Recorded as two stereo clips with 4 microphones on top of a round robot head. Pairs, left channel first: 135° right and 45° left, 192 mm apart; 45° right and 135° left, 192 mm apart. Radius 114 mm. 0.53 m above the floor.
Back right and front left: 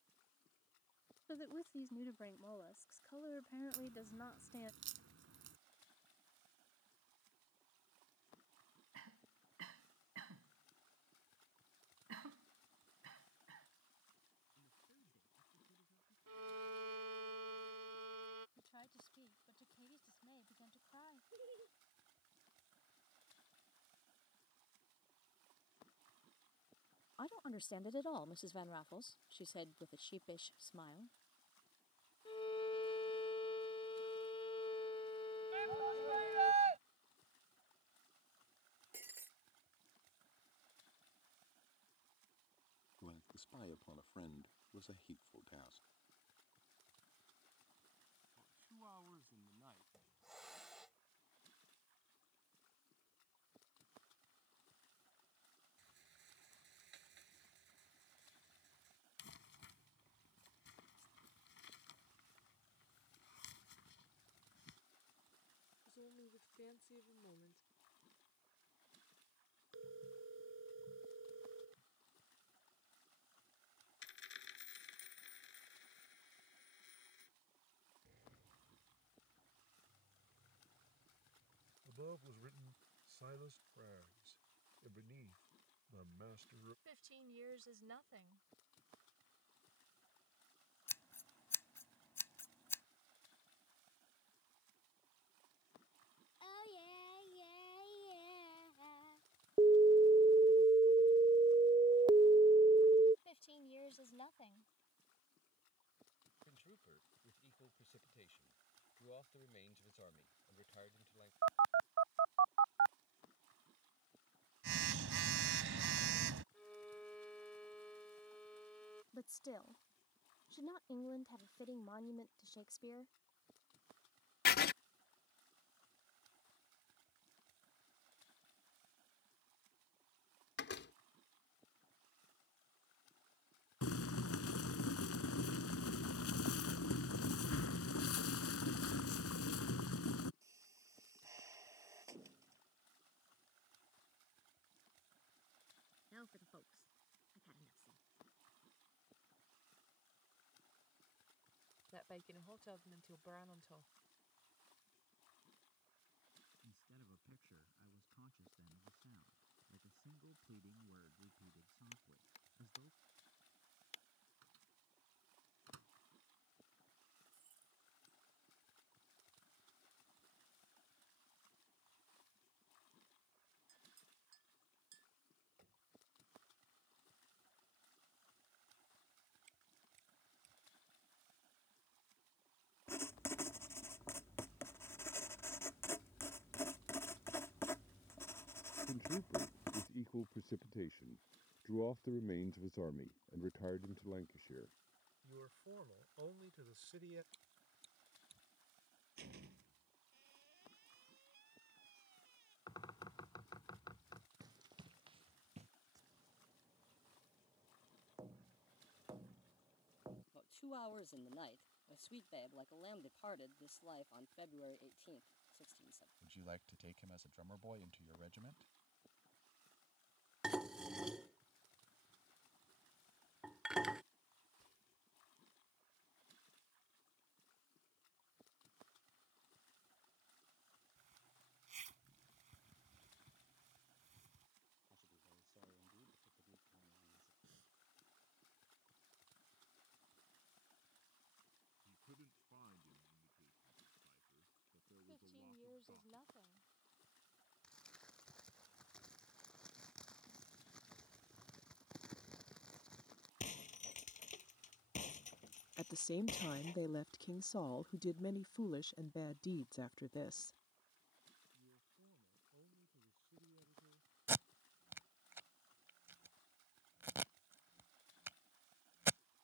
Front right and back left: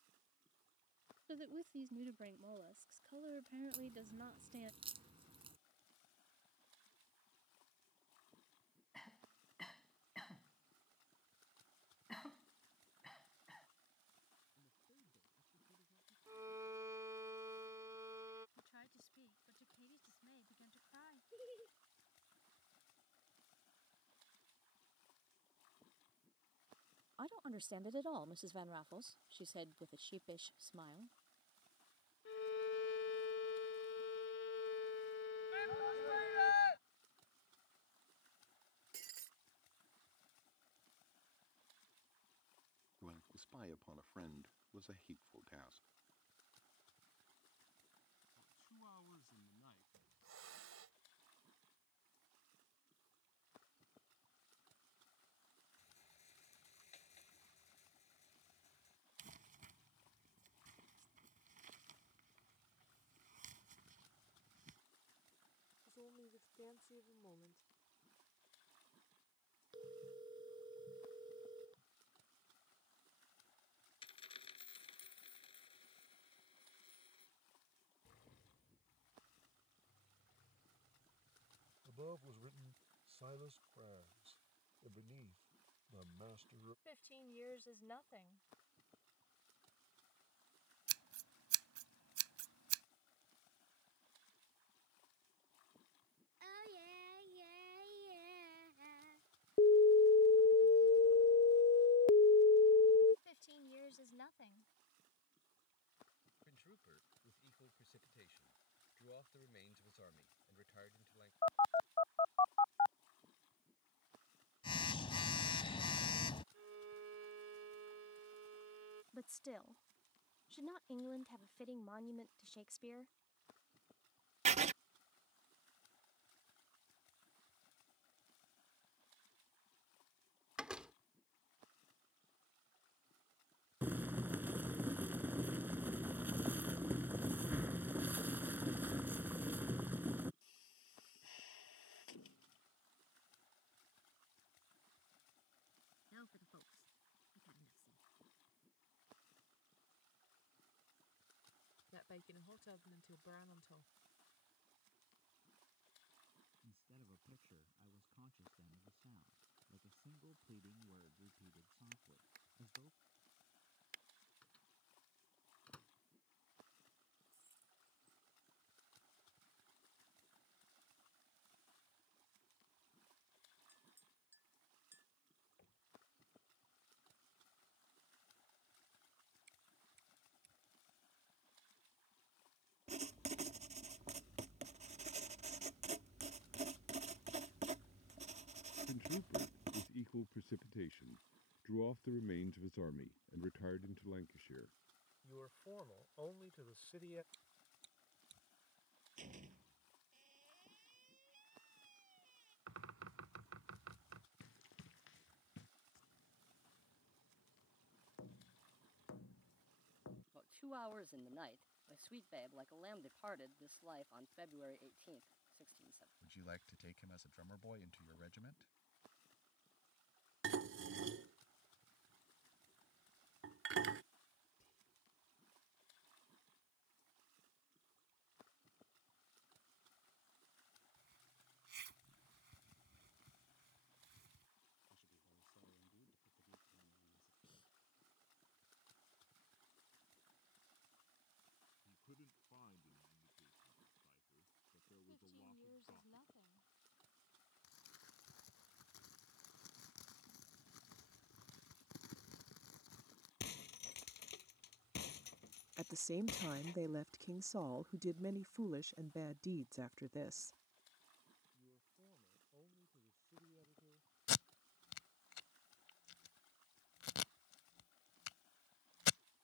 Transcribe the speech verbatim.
So that with these nudibranch mollusks, color apparently does not stand... He tried to speak, but to Katie's dismay began to cry. I don't understand it at all, Missus Van Raffles, she said with a sheepish smile. To spy upon a friend was a hateful task. Two hours in the night. It was only the fancy of a moment. Above was written Silas Craggs, and beneath, the master of... Fifteen years is nothing. Oh yeah, yeah, yeah. Fifteen years is nothing. Prince Rupert, with equal precipitation, drew off the remains of his army and retired into Lancaster. But still, should not England have a fitting monument to Shakespeare? Now for the folks. That bacon in a hot oven until brown on top. Instead of a picture, I was conscious then of a sound, like a single pleading word repeated softly, as though... Prince Rupert, with equal precipitation, drew off the remains of his army and retired into Lancashire. You are formal only to the city at... About two hours in the night, my sweet babe, like a lamb, departed this life on February eighteenth, sixteen seventy. Would you like to take him as a drummer boy into your regiment? Couldn't find any indication of cipher, but there was a lock years of is nothing. At the same time, they left King Saul, who did many foolish and bad deeds after this. Your former only to the city editor.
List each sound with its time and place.
1.3 s a woman speaking: 155° left
3.7 s a crack: 70° left
8.9 s a cough: 45° left
14.6 s a man speaking: 110° right
16.3 s a violin: 60° left
18.6 s a woman speaking: 70° right
21.3 s laughter: 45° left
27.2 s a woman speaking: straight behind
32.2 s a violin: 70° right
35.5 s a shout: 10° right
38.9 s breaking glass: 125° left
43.0 s a man speaking: 145° right
48.4 s a man speaking: 35° right
49.9 s a hiss: 130° left
55.8 s a rattle: 15° left
59.2 s crumpling: 170° right
65.9 s a woman speaking: 120° right
69.7 s a phone ringing: 70° left
74.0 s a dropped coin: 110° right
78.0 s a sliding door: straight ahead
81.8 s a man speaking: 80° left
86.8 s a woman speaking: 35° left
90.9 s scissors: 145° left
96.4 s singing: 165° left
99.6 s an alarm: 15° right
103.2 s a woman speaking: 75° right
106.5 s a man speaking: 80° right
111.4 s a phone buzzing: 20° left
116.5 s a violin: 140° left
119.1 s a woman speaking: 125° right
124.5 s writing: 170° right
130.6 s a door slam: 140° right
133.8 s boiling: 145° right
140.4 s a pop: 30° right
146.1 s a woman speaking: 45° right
151.9 s a woman speaking: 50° right
156.6 s a man speaking: 75° left
161.9 s a clap: 170° left
164.4 s a microwave: 40° left
167.3 s keys jangling: 60° left
173.7 s a clink: 55° left
175.6 s knocking: 5° right
179.5 s chewing: 100° left
182.9 s writing: 155° left
188.9 s a man speaking: 65° right
195.2 s a man speaking: 40° left
197.3 s chewing: 105° left
199.2 s a door slam: 85° left
202.7 s a bird: 150° left
204.4 s running footsteps: 25° right; by 205.7 s 15° right
205.9 s tapping: 30° right
210.3 s a man speaking: 150° right
216.2 s a man speaking: 15° right
220.4 s dishes clattering: 130° left
224.6 s whispering: straight ahead
231.0 s a zipper: 100° left
234.9 s a man speaking: 30° right
237.4 s breathing: 20° left
241.8 s a man speaking: 5° left
245.1 s a woman speaking: 50° right
247.6 s crumpling: 50° right
253.4 s breaking glass: 85° right
255.8 s a woman speaking: 175° right
261.5 s a man speaking: 60° left
264.3 s tape being pulled: 35° right